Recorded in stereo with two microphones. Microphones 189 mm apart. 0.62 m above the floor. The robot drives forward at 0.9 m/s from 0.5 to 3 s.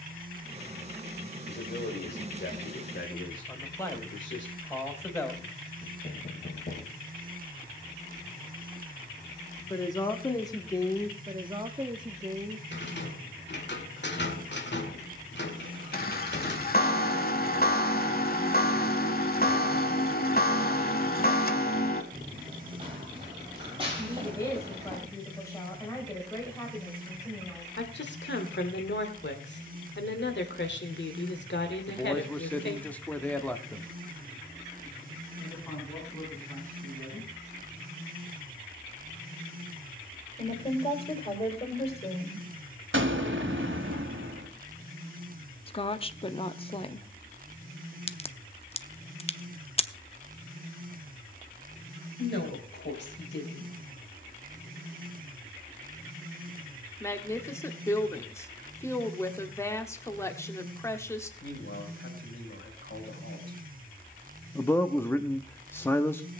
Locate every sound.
1.5 s a man speaking: 55° left (ahead or behind), 2.5 m; by 4.5 s 70° left (ahead or behind), 2.5 m
3.5 s a man speaking: 15° left (ahead or behind), 3 m
5.8 s knocking: 45° left (ahead or behind), 6 m
9.7 s a woman speaking: 20° left (ahead or behind), 1.0 m
11.3 s a woman speaking: 25° right (ahead or behind), 0.7 m
12.7 s a rattle: 65° left (ahead or behind), 1.9 m
15.9 s a chime: 50° left (ahead or behind), 0.9 m
22.1 s running footsteps: 25° right (ahead or behind), 3 m; by 25.0 s 30° right (ahead or behind), 5.5 m
24.0 s a woman speaking: 15° left (ahead or behind), 3 m
27.8 s a woman speaking: 65° left (ahead or behind), 2.0 m
31.9 s a man speaking: 10° left (ahead or behind), 1.1 m
35.4 s a man speaking: 10° left (ahead or behind), 5 m
40.4 s a woman speaking: 35° left (ahead or behind), 3.5 m
42.9 s an explosion: 85° right, 1.5 m
45.7 s a woman speaking: 30° left (ahead or behind), 0.7 m
48.1 s a crack: 30° left (ahead or behind), 0.6 m
52.2 s a woman speaking: 65° left (ahead or behind), 3 m
57.0 s a woman speaking: 15° left (ahead or behind), 1.5 m
61.4 s a man speaking: 75° left (ahead or behind), 5.5 m
64.5 s a man speaking: 10° left (ahead or behind), 0.7 m